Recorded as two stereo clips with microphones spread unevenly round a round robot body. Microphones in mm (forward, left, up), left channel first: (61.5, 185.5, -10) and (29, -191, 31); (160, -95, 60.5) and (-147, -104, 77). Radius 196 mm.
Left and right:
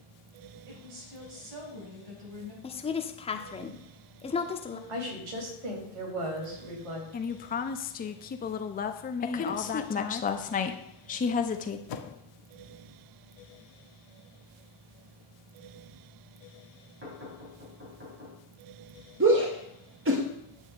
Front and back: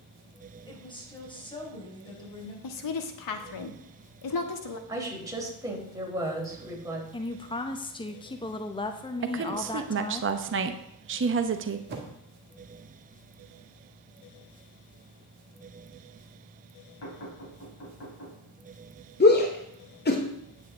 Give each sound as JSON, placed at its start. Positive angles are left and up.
{"t": 0.7, "sound": "a woman speaking", "azimuth_deg": -75, "distance_m": 4.0}
{"t": 2.6, "sound": "a woman speaking", "azimuth_deg": 10, "distance_m": 1.2}
{"t": 4.9, "sound": "a woman speaking", "azimuth_deg": -100, "distance_m": 3.5}
{"t": 7.1, "sound": "a woman speaking", "azimuth_deg": 55, "distance_m": 0.6}
{"t": 9.2, "sound": "a woman speaking", "azimuth_deg": 140, "distance_m": 0.8}
{"t": 11.9, "sound": "a whoosh", "azimuth_deg": 120, "distance_m": 1.1}
{"t": 17.0, "sound": "knocking", "azimuth_deg": -35, "distance_m": 4.5}
{"t": 19.2, "sound": "a shout", "azimuth_deg": -40, "distance_m": 1.1}